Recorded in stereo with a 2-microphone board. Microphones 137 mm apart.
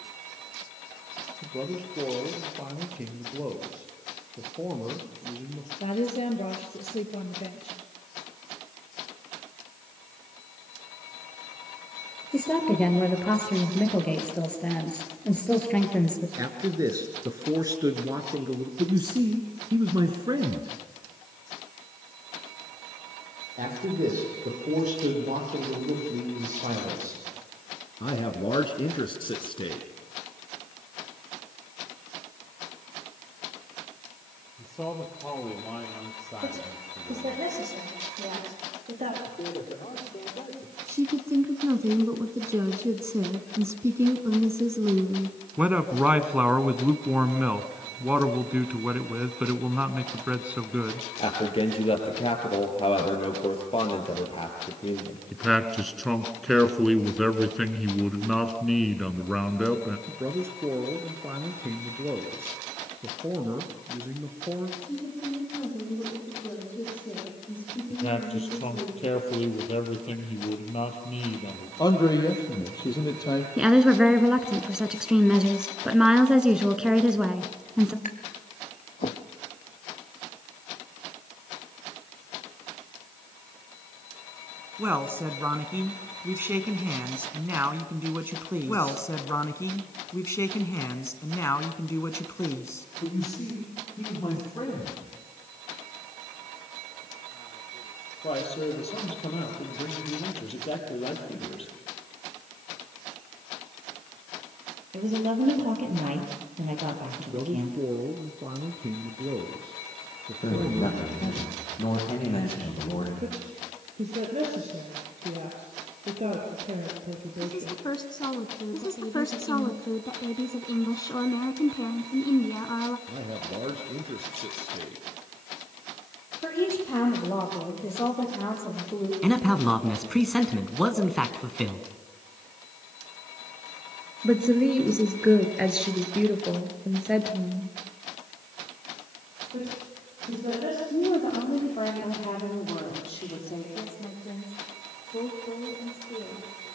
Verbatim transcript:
The brothers quarrel and finally came to blows. The former using the... That is Ambrose asleep on the bench. He slept again where the postern of Micklegate still stands, and still strengthens the... After this, the four stood watching the little... But you see, he was my friend. After this, the four stood watching the little fleet in silence. I have large interests at stake. He saw the collie lying on its side. Is that necessary? He asked, without... She could think of nothing but what the judge had said in speaking of Missus Lingley. Wet up rye flour with lukewarm milk. Water will do to wet it with, but it will not make the bread so good. After Genji left the capital, however, no correspondence ever passed between them. He packed his trunk carefully with everything he would not need on the roundup, and the brothers quarreled and finally came to blows. The former using the fork. He packed his trunk carefully with everything he would not need on the... Andre Yefimich, isn't it time? The others were very reluctant for such extreme measures, but Miles, as usual, carried his way. And so... Well, said Ronicky, we've shaken hands, and now you can do what you please. Well, said Ronicky, we've shaken hands, and now you can do what you please. But you see, he was my friend. Why, sir, the sun's come out and bringing you answers exactly like figures. It was eleven o'clock at night when I got back to the camp. The quarrel and finally came to blows. The former nothing, nor any mention of the Lord. Is that necessary? He asked, without apparent perturbation. This is the first solid food. This is the first solid food that babies of English or American parents in India are allowed. I have large interests at stake. For each pound of lava, dissolve an ounce of blue. Anna Pavlovna's presentiment was in fact fulfilled. But Zali was as good as she was beautiful, and said to me, "You are the only friend I have in the world," she would say. Yes, my friends, both bold and spirit.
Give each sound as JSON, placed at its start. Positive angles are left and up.
{"t": 1.4, "sound": "a man speaking", "side_deg": -10, "distance_m": 3.0}
{"t": 5.8, "sound": "a woman speaking", "side_deg": 50, "distance_m": 2.5}
{"t": 12.3, "sound": "a woman speaking", "side_deg": 10, "distance_m": 3.5}
{"t": 16.4, "sound": "a man speaking", "side_deg": -25, "distance_m": 2.5}
{"t": 18.8, "sound": "a man speaking", "side_deg": -35, "distance_m": 1.6}
{"t": 23.6, "sound": "a man speaking", "side_deg": -75, "distance_m": 6.5}
{"t": 28.0, "sound": "a man speaking", "side_deg": 40, "distance_m": 1.6}
{"t": 34.6, "sound": "a man speaking", "side_deg": 5, "distance_m": 3.0}
{"t": 36.4, "sound": "a woman speaking", "side_deg": -60, "distance_m": 8.5}
{"t": 39.2, "sound": "a man speaking", "side_deg": 50, "distance_m": 7.0}
{"t": 40.9, "sound": "a woman speaking", "side_deg": -20, "distance_m": 1.3}
{"t": 45.6, "sound": "a man speaking", "side_deg": -10, "distance_m": 1.2}
{"t": 51.2, "sound": "a man speaking", "side_deg": 45, "distance_m": 3.5}
{"t": 55.3, "sound": "a man speaking", "side_deg": 0, "distance_m": 1.6}
{"t": 60.1, "sound": "a man speaking", "side_deg": -20, "distance_m": 2.0}
{"t": 64.8, "sound": "a woman speaking", "side_deg": 10, "distance_m": 8.0}
{"t": 67.9, "sound": "a man speaking", "side_deg": 50, "distance_m": 3.0}
{"t": 71.8, "sound": "a man speaking", "side_deg": 30, "distance_m": 3.5}
{"t": 73.6, "sound": "a woman speaking", "side_deg": -5, "distance_m": 1.4}
{"t": 78.0, "sound": "tapping", "side_deg": 65, "distance_m": 1.4}
{"t": 84.8, "sound": "a man speaking", "side_deg": -15, "distance_m": 1.2}
{"t": 88.7, "sound": "a man speaking", "side_deg": 20, "distance_m": 1.2}
{"t": 93.0, "sound": "a man speaking", "side_deg": 25, "distance_m": 6.5}
{"t": 98.2, "sound": "a man speaking", "side_deg": 50, "distance_m": 5.0}
{"t": 104.9, "sound": "a woman speaking", "side_deg": -65, "distance_m": 3.5}
{"t": 107.2, "sound": "a man speaking", "side_deg": -40, "distance_m": 1.6}
{"t": 110.4, "sound": "a man speaking", "side_deg": 40, "distance_m": 7.0}
{"t": 113.2, "sound": "a woman speaking", "side_deg": -55, "distance_m": 3.0}
{"t": 117.4, "sound": "a woman speaking", "side_deg": 35, "distance_m": 1.6}
{"t": 118.7, "sound": "a woman speaking", "side_deg": 25, "distance_m": 1.2}
{"t": 123.1, "sound": "a man speaking", "side_deg": -45, "distance_m": 2.0}
{"t": 126.4, "sound": "a woman speaking", "side_deg": 20, "distance_m": 5.5}
{"t": 129.2, "sound": "a man speaking", "side_deg": 0, "distance_m": 1.2}
{"t": 134.2, "sound": "a woman speaking", "side_deg": -5, "distance_m": 2.5}
{"t": 139.5, "sound": "a woman speaking", "side_deg": -75, "distance_m": 8.5}
{"t": 140.9, "sound": "a woman speaking", "side_deg": 45, "distance_m": 7.5}
{"t": 143.8, "sound": "a woman speaking", "side_deg": 45, "distance_m": 6.0}